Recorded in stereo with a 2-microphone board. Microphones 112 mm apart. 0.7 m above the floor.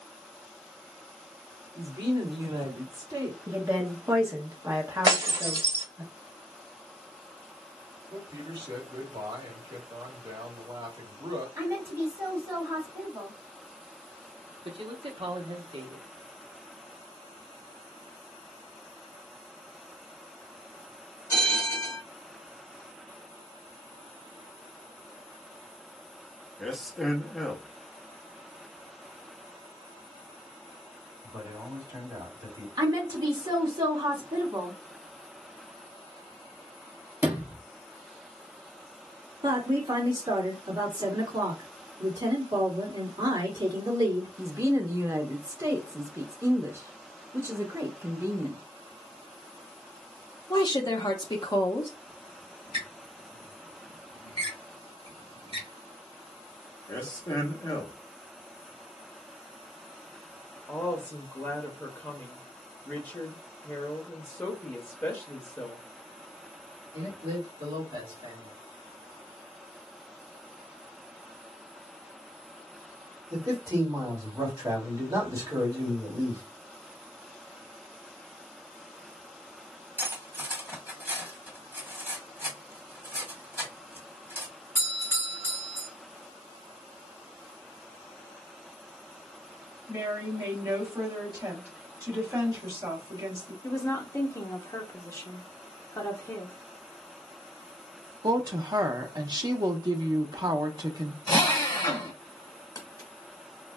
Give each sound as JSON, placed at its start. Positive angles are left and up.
{"t": 1.8, "sound": "a woman speaking", "side_deg": -40, "distance_m": 1.7}
{"t": 3.5, "sound": "a woman speaking", "side_deg": -30, "distance_m": 0.8}
{"t": 5.1, "sound": "breaking glass", "side_deg": -55, "distance_m": 0.8}
{"t": 8.1, "sound": "a man speaking", "side_deg": -45, "distance_m": 1.4}
{"t": 11.6, "sound": "a woman speaking", "side_deg": -30, "distance_m": 1.6}
{"t": 14.7, "sound": "a man speaking", "side_deg": -55, "distance_m": 0.8}
{"t": 21.3, "sound": "a bell", "side_deg": 35, "distance_m": 0.7}
{"t": 26.6, "sound": "a man speaking", "side_deg": 0, "distance_m": 0.8}
{"t": 31.2, "sound": "a man speaking", "side_deg": -35, "distance_m": 1.6}
{"t": 32.8, "sound": "a woman speaking", "side_deg": -40, "distance_m": 1.1}
{"t": 37.2, "sound": "a sliding door", "side_deg": -20, "distance_m": 0.9}
{"t": 39.4, "sound": "a woman speaking", "side_deg": -45, "distance_m": 1.6}
{"t": 44.4, "sound": "a woman speaking", "side_deg": -25, "distance_m": 0.7}
{"t": 50.5, "sound": "a woman speaking", "side_deg": 40, "distance_m": 0.6}
{"t": 52.1, "sound": "a squeak", "side_deg": -55, "distance_m": 0.8}
{"t": 56.9, "sound": "a man speaking", "side_deg": 35, "distance_m": 0.7}
{"t": 60.7, "sound": "a woman speaking", "side_deg": 20, "distance_m": 0.7}
{"t": 66.9, "sound": "a man speaking", "side_deg": -45, "distance_m": 1.4}
{"t": 73.3, "sound": "a man speaking", "side_deg": -35, "distance_m": 1.6}
{"t": 80.0, "sound": "cutlery clinking", "side_deg": -20, "distance_m": 1.2}
{"t": 84.8, "sound": "a doorbell", "side_deg": 20, "distance_m": 0.9}
{"t": 89.9, "sound": "a woman speaking", "side_deg": -30, "distance_m": 1.5}
{"t": 93.6, "sound": "a woman speaking", "side_deg": 25, "distance_m": 0.9}
{"t": 98.2, "sound": "a woman speaking", "side_deg": -40, "distance_m": 0.6}
{"t": 101.3, "sound": "a drill", "side_deg": 40, "distance_m": 1.0}
{"t": 102.8, "sound": "crumpling", "side_deg": 35, "distance_m": 0.7}